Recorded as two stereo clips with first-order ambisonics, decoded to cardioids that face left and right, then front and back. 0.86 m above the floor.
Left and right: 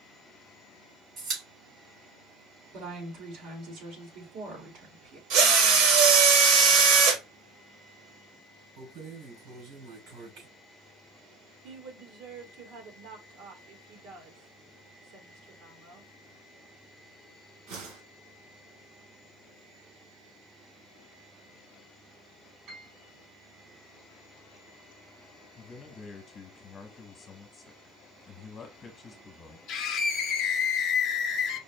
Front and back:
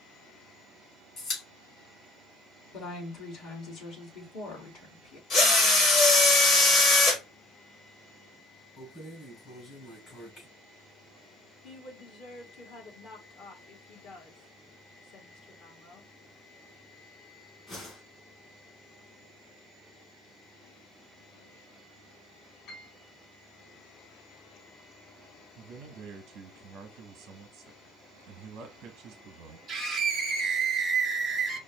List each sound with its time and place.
1.2 s a pop: 35° right, 3 m
2.7 s a woman speaking: 45° right, 2.5 m
5.3 s a drill: 60° right, 1.7 m
8.8 s keys jangling: 65° right, 4 m
11.6 s a woman speaking: 50° right, 1.7 m
17.7 s a whoosh: 70° right, 2.5 m
22.7 s a piano: 45° right, 3.5 m
25.6 s a man speaking: 150° left, 1.0 m
29.7 s a scream: 110° left, 0.6 m